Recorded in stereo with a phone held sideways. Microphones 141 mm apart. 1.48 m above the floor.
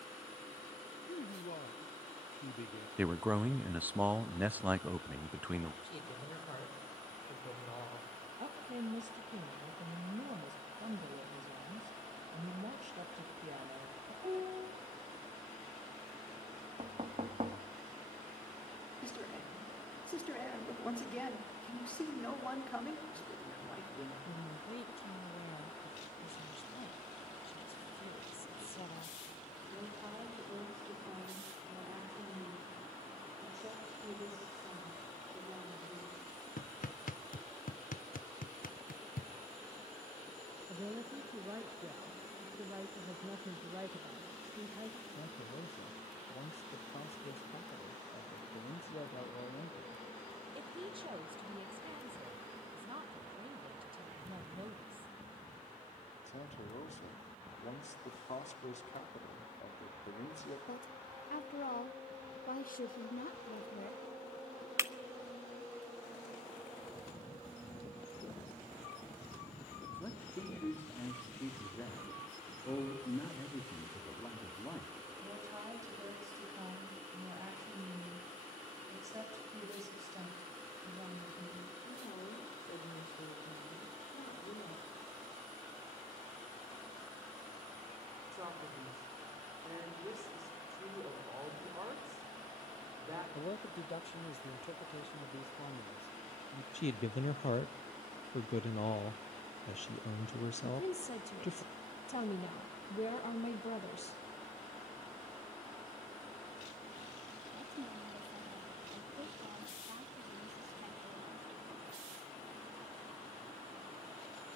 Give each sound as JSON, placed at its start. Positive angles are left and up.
{"t": 1.1, "sound": "a man speaking", "side_deg": 70, "distance_m": 0.7}
{"t": 3.0, "sound": "a man speaking", "side_deg": -10, "distance_m": 0.5}
{"t": 5.8, "sound": "a man speaking", "side_deg": 40, "distance_m": 5.5}
{"t": 8.4, "sound": "a woman speaking", "side_deg": -60, "distance_m": 2.5}
{"t": 14.2, "sound": "a piano", "side_deg": -45, "distance_m": 4.5}
{"t": 16.8, "sound": "knocking", "side_deg": -55, "distance_m": 2.0}
{"t": 19.0, "sound": "a man speaking", "side_deg": 10, "distance_m": 4.0}
{"t": 24.2, "sound": "a woman speaking", "side_deg": 40, "distance_m": 0.9}
{"t": 29.7, "sound": "a woman speaking", "side_deg": -25, "distance_m": 5.5}
{"t": 36.6, "sound": "hammering", "side_deg": 70, "distance_m": 0.9}
{"t": 40.7, "sound": "a woman speaking", "side_deg": -25, "distance_m": 1.3}
{"t": 45.1, "sound": "a man speaking", "side_deg": 50, "distance_m": 1.2}
{"t": 50.5, "sound": "a woman speaking", "side_deg": -40, "distance_m": 1.6}
{"t": 56.3, "sound": "a man speaking", "side_deg": 55, "distance_m": 3.0}
{"t": 60.7, "sound": "a woman speaking", "side_deg": 80, "distance_m": 0.9}
{"t": 64.8, "sound": "breaking glass", "side_deg": -20, "distance_m": 0.9}
{"t": 69.9, "sound": "a man speaking", "side_deg": 15, "distance_m": 3.0}
{"t": 75.2, "sound": "a woman speaking", "side_deg": -25, "distance_m": 9.5}
{"t": 81.8, "sound": "a woman speaking", "side_deg": 65, "distance_m": 5.0}
{"t": 88.3, "sound": "a man speaking", "side_deg": -25, "distance_m": 6.0}
{"t": 93.3, "sound": "a man speaking", "side_deg": 45, "distance_m": 0.7}
{"t": 96.7, "sound": "a man speaking", "side_deg": 50, "distance_m": 0.6}
{"t": 100.6, "sound": "a woman speaking", "side_deg": 50, "distance_m": 2.0}
{"t": 107.5, "sound": "a woman speaking", "side_deg": -50, "distance_m": 2.0}